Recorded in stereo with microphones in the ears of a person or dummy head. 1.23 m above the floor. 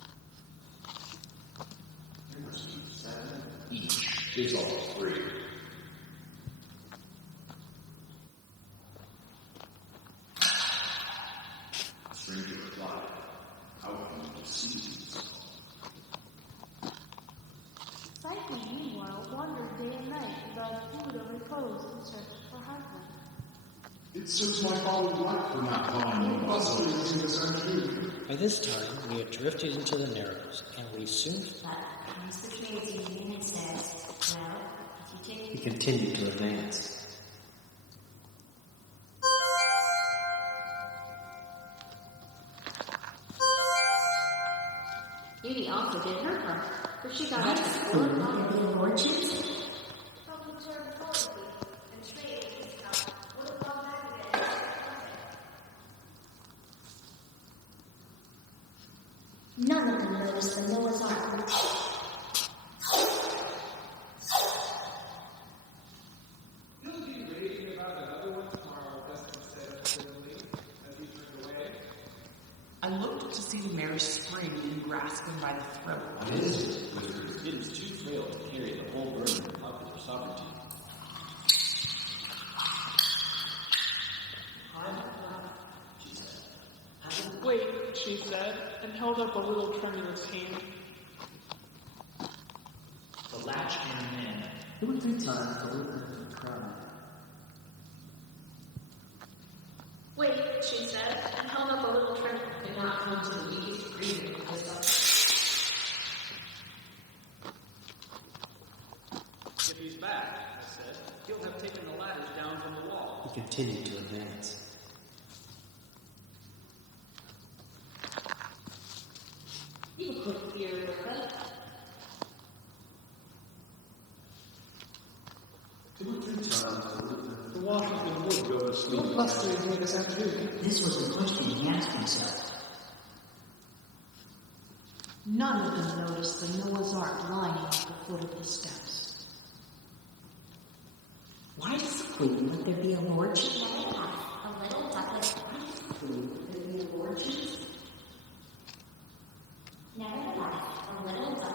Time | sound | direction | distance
2.3 | a man speaking | 80° left | 3 m
3.7 | a man speaking | 45° left (ahead or behind) | 1.4 m
10.4 | a splash | 80° left | 3 m
12.1 | a man speaking | 55° right (ahead or behind) | 2.5 m
18.2 | a woman speaking | 15° left (ahead or behind) | 0.9 m
24.1 | a man speaking | 30° left (ahead or behind) | 3 m
26.2 | a man speaking | 15° right (ahead or behind) | 2.0 m
28.3 | a man speaking | 35° left (ahead or behind) | 0.6 m
31.6 | a woman speaking | 65° left (ahead or behind) | 1.5 m
35.5 | a man speaking | 35° left (ahead or behind) | 0.8 m
39.2 | a ringtone | 70° left (ahead or behind) | 2 m
45.4 | a woman speaking | 10° left (ahead or behind) | 0.7 m
47.4 | a woman speaking | 70° right (ahead or behind) | 1.3 m
50.3 | a woman speaking | 60° left (ahead or behind) | 2.5 m
54.3 | chopping | 5° left (ahead or behind) | 1.2 m
59.6 | a woman speaking | 50° left (ahead or behind) | 1.2 m
61.5 | tape being pulled | 35° left (ahead or behind) | 1.0 m
66.8 | a woman speaking | 40° right (ahead or behind) | 2.5 m
72.8 | a woman speaking | 70° right (ahead or behind) | 0.7 m
76.1 | a man speaking | 20° left (ahead or behind) | 3 m
77.4 | a man speaking | 35° right (ahead or behind) | 0.7 m
80.7 | chewing | 25° left (ahead or behind) | 1.0 m
84.5 | a man speaking | 60° left (ahead or behind) | 2 m
87.4 | a woman speaking | 25° left (ahead or behind) | 0.7 m
93.3 | a man speaking | 45° left (ahead or behind) | 1.9 m
94.8 | a man speaking | 80° left | 1.0 m
100.2 | a woman speaking | 60° right (ahead or behind) | 0.8 m
102.5 | a woman speaking | 20° left (ahead or behind) | 2.5 m
104.8 | an explosion | 55° right (ahead or behind) | 2.5 m
109.7 | a man speaking | 65° right (ahead or behind) | 0.7 m
113.2 | a man speaking | 25° right (ahead or behind) | 0.6 m
120.0 | a woman speaking | 15° left (ahead or behind) | 1.1 m
126.0 | a man speaking | 30° right (ahead or behind) | 2 m
127.5 | a man speaking | 45° left (ahead or behind) | 1.1 m
128.9 | a man speaking | 20° left (ahead or behind) | 0.9 m
130.6 | a man speaking | 75° left (ahead or behind) | 1.5 m
135.2 | a woman speaking | 5° right (ahead or behind) | 0.9 m
141.6 | a woman speaking | 80° left | 1.0 m
143.6 | a woman speaking | 70° right (ahead or behind) | 1.0 m
145.4 | a woman speaking | 45° left (ahead or behind) | 2.5 m
149.9 | a woman speaking | 45° left (ahead or behind) | 3 m